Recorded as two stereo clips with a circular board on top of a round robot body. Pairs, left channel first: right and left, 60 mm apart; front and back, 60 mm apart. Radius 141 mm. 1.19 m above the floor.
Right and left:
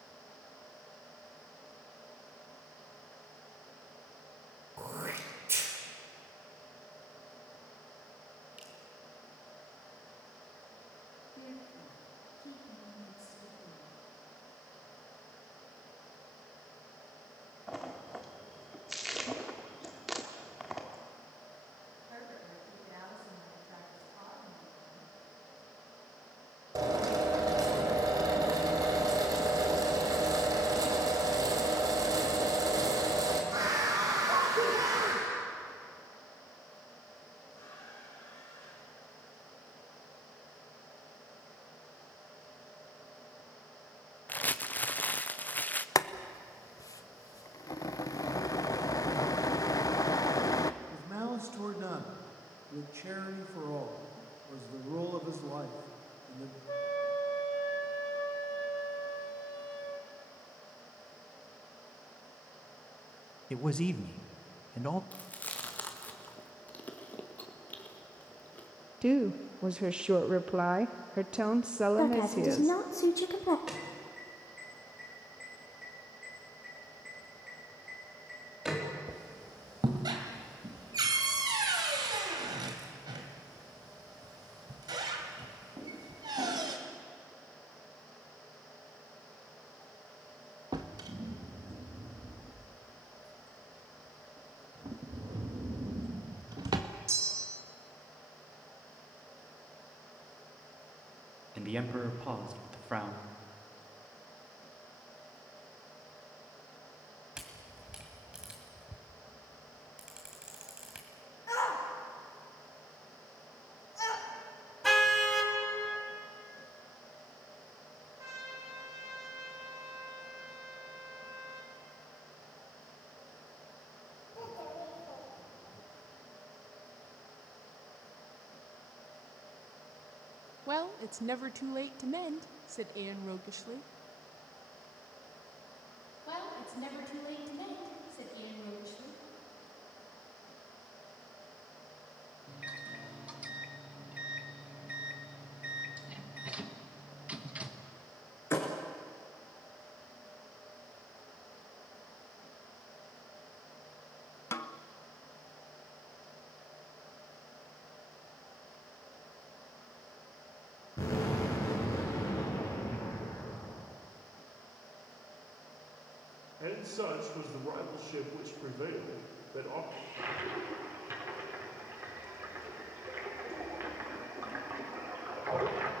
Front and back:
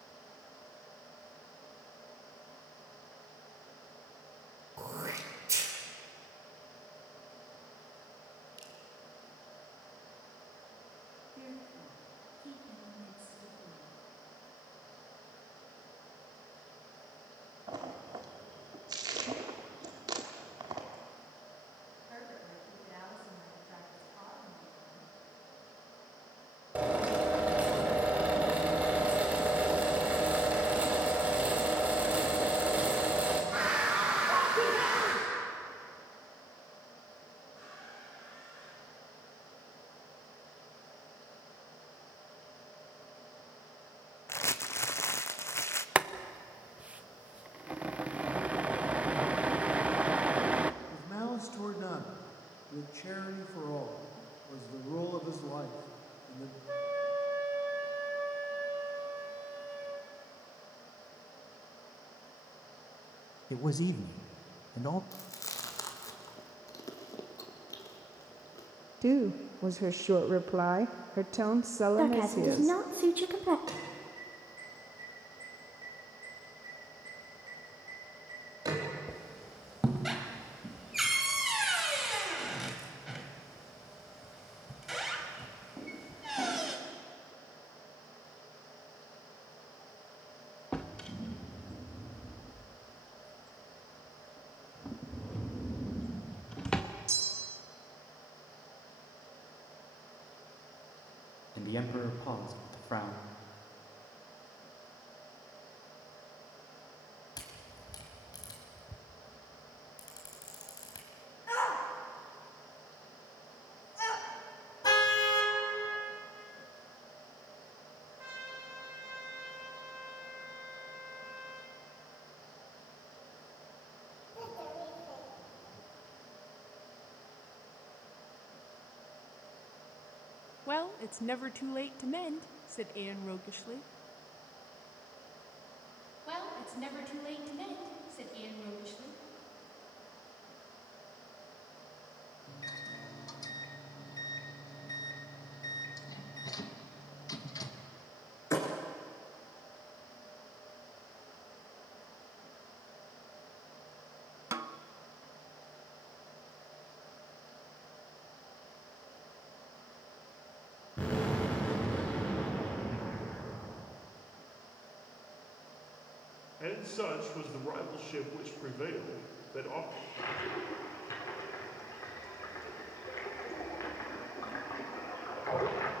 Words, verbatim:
Toward none, with charity for all, was the rule of his life. And the it was evening, and all do was her short reply, her tone sullen as his. That does not suit your complexion. The Emperor paused with a frown. Well, it's never too late to mend, said Anne roguishly. Well, it's never too late to mend, said Anne roguishly. And such was the rivalship which prevailed, that often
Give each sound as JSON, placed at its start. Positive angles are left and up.
{"t": 4.8, "sound": "throat clearing", "azimuth_deg": 140, "distance_m": 2.5}
{"t": 8.6, "sound": "dripping", "azimuth_deg": 165, "distance_m": 2.5}
{"t": 11.3, "sound": "a woman speaking", "azimuth_deg": -120, "distance_m": 3.5}
{"t": 17.7, "sound": "a splash", "azimuth_deg": 175, "distance_m": 1.4}
{"t": 22.1, "sound": "a woman speaking", "azimuth_deg": 120, "distance_m": 8.5}
{"t": 26.8, "sound": "a drill", "azimuth_deg": 115, "distance_m": 2.5}
{"t": 33.5, "sound": "a scream", "azimuth_deg": 110, "distance_m": 2.5}
{"t": 37.4, "sound": "a squeak", "azimuth_deg": -100, "distance_m": 8.0}
{"t": 44.3, "sound": "crumpling", "azimuth_deg": -35, "distance_m": 1.0}
{"t": 46.0, "sound": "boiling", "azimuth_deg": -110, "distance_m": 0.9}
{"t": 50.9, "sound": "a man speaking", "azimuth_deg": 40, "distance_m": 2.5}
{"t": 56.7, "sound": "a flute", "azimuth_deg": -115, "distance_m": 1.2}
{"t": 63.5, "sound": "a man speaking", "azimuth_deg": -15, "distance_m": 0.8}
{"t": 65.1, "sound": "chewing", "azimuth_deg": -30, "distance_m": 2.0}
{"t": 69.0, "sound": "a woman speaking", "azimuth_deg": 160, "distance_m": 0.8}
{"t": 72.0, "sound": "a woman speaking", "azimuth_deg": -120, "distance_m": 1.1}
{"t": 73.7, "sound": "an alarm", "azimuth_deg": 170, "distance_m": 5.0}
{"t": 79.1, "sound": "a squeak", "azimuth_deg": 95, "distance_m": 1.8}
{"t": 85.8, "sound": "dishes clattering", "azimuth_deg": 115, "distance_m": 7.0}
{"t": 90.7, "sound": "a drawer", "azimuth_deg": 80, "distance_m": 0.8}
{"t": 97.1, "sound": "a bell", "azimuth_deg": 135, "distance_m": 1.1}
{"t": 101.5, "sound": "a man speaking", "azimuth_deg": 10, "distance_m": 2.5}
{"t": 107.4, "sound": "a camera shutter", "azimuth_deg": 10, "distance_m": 1.6}
{"t": 111.5, "sound": "a shout", "azimuth_deg": -55, "distance_m": 4.5}
{"t": 114.8, "sound": "a car horn", "azimuth_deg": -5, "distance_m": 4.5}
{"t": 118.2, "sound": "a trumpet", "azimuth_deg": 125, "distance_m": 5.5}
{"t": 124.3, "sound": "a child speaking", "azimuth_deg": -70, "distance_m": 5.0}
{"t": 130.7, "sound": "a woman speaking", "azimuth_deg": 55, "distance_m": 0.5}
{"t": 136.2, "sound": "a woman speaking", "azimuth_deg": -80, "distance_m": 7.0}
{"t": 142.5, "sound": "a microwave", "azimuth_deg": 20, "distance_m": 1.4}
{"t": 148.5, "sound": "a thud", "azimuth_deg": -40, "distance_m": 2.5}
{"t": 154.5, "sound": "a snare drum", "azimuth_deg": -140, "distance_m": 0.8}
{"t": 161.0, "sound": "an explosion", "azimuth_deg": -70, "distance_m": 5.5}
{"t": 166.6, "sound": "a man speaking", "azimuth_deg": 80, "distance_m": 3.5}
{"t": 169.9, "sound": "a toilet flushing", "azimuth_deg": 40, "distance_m": 4.5}